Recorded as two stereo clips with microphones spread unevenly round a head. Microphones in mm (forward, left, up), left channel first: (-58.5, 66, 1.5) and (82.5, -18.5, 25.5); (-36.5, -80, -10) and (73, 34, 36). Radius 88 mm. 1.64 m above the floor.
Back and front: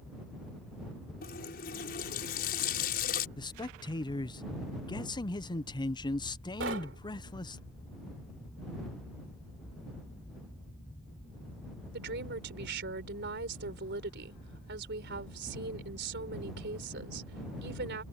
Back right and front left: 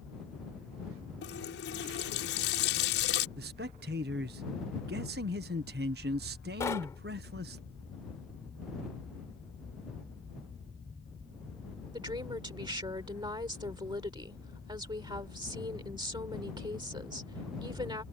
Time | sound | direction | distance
1.2 | a running tap | 170° right | ?
3.4 | a man speaking | 85° left | ?
6.6 | knocking | 55° right | ?
11.9 | a woman speaking | 15° right | ?